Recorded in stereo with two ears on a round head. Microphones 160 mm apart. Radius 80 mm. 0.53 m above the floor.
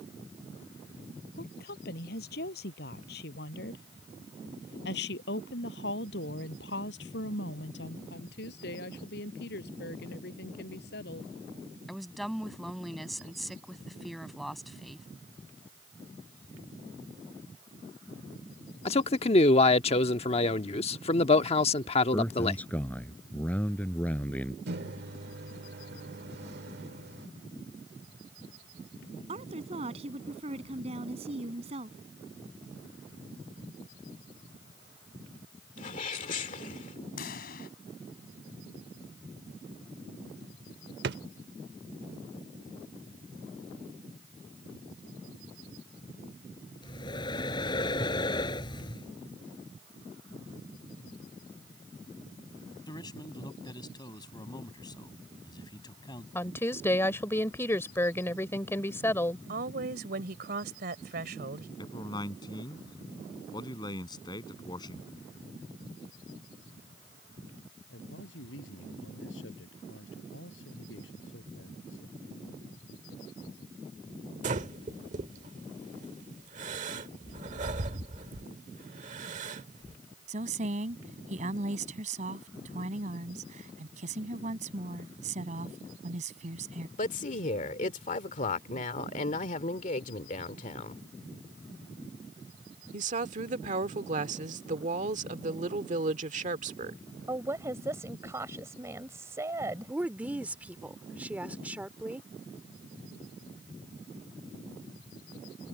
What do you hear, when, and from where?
1.4 s a woman speaking: 55° left (ahead or behind); by 8.0 s 70° left (ahead or behind)
8.1 s a woman speaking: 65° left (ahead or behind)
11.9 s a woman speaking: centre (ahead or behind)
18.9 s a man speaking: 35° left (ahead or behind)
22.1 s a man speaking: 10° left (ahead or behind)
24.7 s a microwave: 65° right (ahead or behind)
29.3 s a woman speaking: 35° right (ahead or behind)
35.8 s a sneeze: 45° left (ahead or behind)
37.2 s a pop: 55° left (ahead or behind)
41.0 s a drawer: 65° right (ahead or behind)
46.8 s breathing: 25° left (ahead or behind)
52.9 s a man speaking: 25° left (ahead or behind)
56.4 s a woman speaking: 15° left (ahead or behind)
59.5 s a woman speaking: 55° right (ahead or behind)
61.8 s a man speaking: 25° left (ahead or behind)
67.9 s a man speaking: 80° left
74.4 s breathing: 40° right (ahead or behind)
80.3 s a woman speaking: 40° right (ahead or behind)
87.0 s a woman speaking: 45° left (ahead or behind)
92.9 s a woman speaking: 45° right (ahead or behind)
97.3 s a woman speaking: 15° right (ahead or behind)
99.9 s a woman speaking: 10° right (ahead or behind)